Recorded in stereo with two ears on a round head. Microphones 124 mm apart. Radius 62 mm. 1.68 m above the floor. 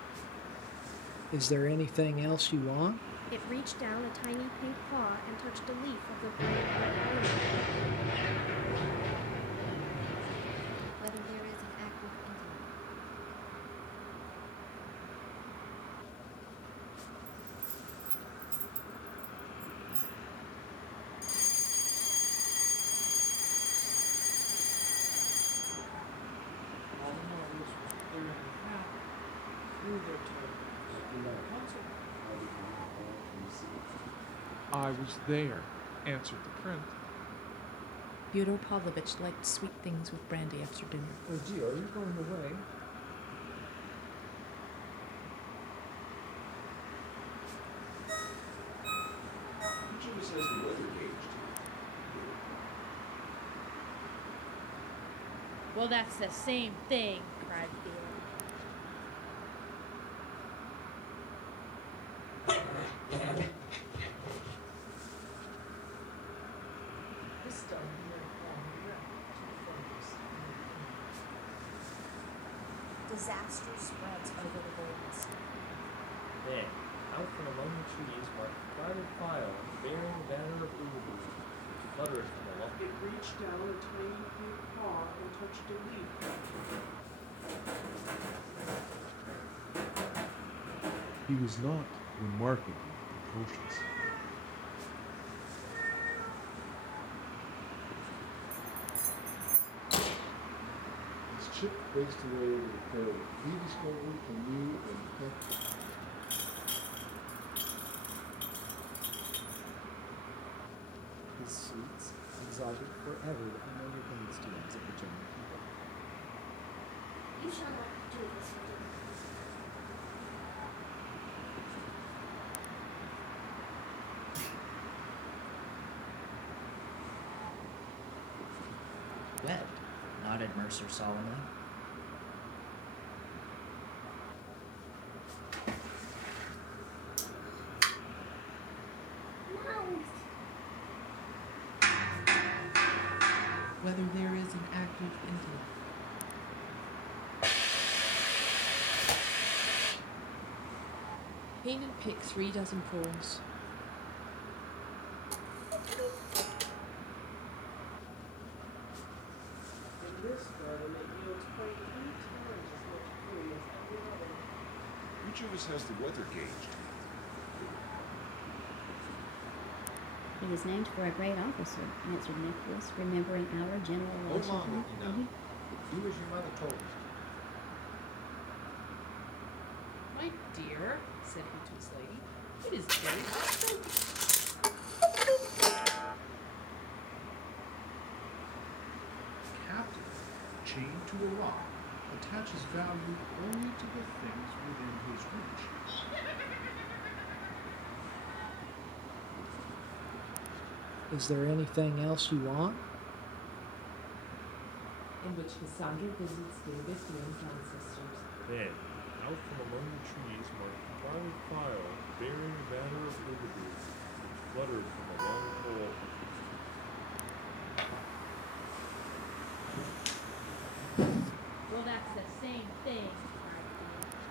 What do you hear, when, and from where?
1.3 s a man speaking: 70° left (ahead or behind), 0.5 m
3.3 s a woman speaking: 70° left (ahead or behind), 0.8 m
6.4 s an explosion: 60° left (ahead or behind), 3.5 m
11.0 s a woman speaking: 65° right (ahead or behind), 1.7 m
17.3 s a bell: 80° right, 0.9 m
21.2 s a fire alarm: 65° left (ahead or behind), 5.5 m
26.9 s a man speaking: 65° right (ahead or behind), 3 m
30.9 s a man speaking: 80° right, 3.5 m
34.7 s a woman speaking: 10° right (ahead or behind), 0.7 m
38.3 s a woman speaking: 70° left (ahead or behind), 0.8 m
41.3 s a man speaking: 25° right (ahead or behind), 1.4 m
48.1 s a ringtone: 55° right (ahead or behind), 4 m
49.9 s a man speaking: 70° left (ahead or behind), 4 m
55.8 s a woman speaking: 55° right (ahead or behind), 0.7 m
62.5 s a dog barking: 50° left (ahead or behind), 1.9 m
67.4 s a woman speaking: 90° left, 5.5 m
73.1 s a woman speaking: 20° right (ahead or behind), 1.7 m
76.4 s a man speaking: 35° left (ahead or behind), 1.7 m
82.8 s a woman speaking: 75° left (ahead or behind), 4.5 m
86.2 s a rattle: 15° right (ahead or behind), 2.0 m
91.3 s a man speaking: 5° right (ahead or behind), 0.8 m
93.5 s a cat meowing: 65° right (ahead or behind), 3 m
98.5 s a bell: 85° right, 3.5 m
99.9 s a gunshot: 40° left (ahead or behind), 1.2 m
101.3 s a man speaking: 65° right (ahead or behind), 2.5 m
105.4 s a clink: 10° left (ahead or behind), 1.5 m
111.4 s a man speaking: 30° right (ahead or behind), 1.0 m
117.4 s a woman speaking: 75° left (ahead or behind), 5 m
124.3 s a clunk: 55° right (ahead or behind), 2.5 m
129.4 s a man speaking: 60° right (ahead or behind), 1.4 m
135.5 s a splash: 75° right (ahead or behind), 4.5 m
137.2 s a pop: 75° right (ahead or behind), 3.5 m
139.5 s a child speaking: 5° right (ahead or behind), 2 m
141.8 s hammering: 75° right (ahead or behind), 3.5 m
143.8 s a woman speaking: 60° left (ahead or behind), 1.6 m
147.4 s a hiss: 15° left (ahead or behind), 3.5 m
148.9 s tearing paper: 70° left (ahead or behind), 4 m
151.6 s a woman speaking: 35° right (ahead or behind), 1.0 m
155.3 s a chime: 45° right (ahead or behind), 0.7 m
160.0 s a woman speaking: 75° left (ahead or behind), 6 m
165.2 s a man speaking: 70° left (ahead or behind), 1.6 m
170.4 s a woman speaking: 50° left (ahead or behind), 0.8 m
174.3 s a man speaking: 30° left (ahead or behind), 2 m
180.1 s a woman speaking: 70° left (ahead or behind), 1.9 m
182.9 s a zipper: centre (ahead or behind), 1.5 m
184.6 s a chime: 5° left (ahead or behind), 0.6 m
189.5 s a man speaking: 85° right, 2.5 m
195.9 s laughter: 55° left (ahead or behind), 0.9 m
201.1 s a man speaking: 35° right (ahead or behind), 0.8 m
205.2 s a woman speaking: 35° left (ahead or behind), 2 m
208.5 s a man speaking: 55° right (ahead or behind), 1.3 m
215.2 s a guitar: 25° right (ahead or behind), 1.3 m
217.8 s footsteps: 65° left (ahead or behind), 4 m; by 221.3 s 30° left (ahead or behind), 1.9 m
221.7 s a woman speaking: 75° left (ahead or behind), 1.1 m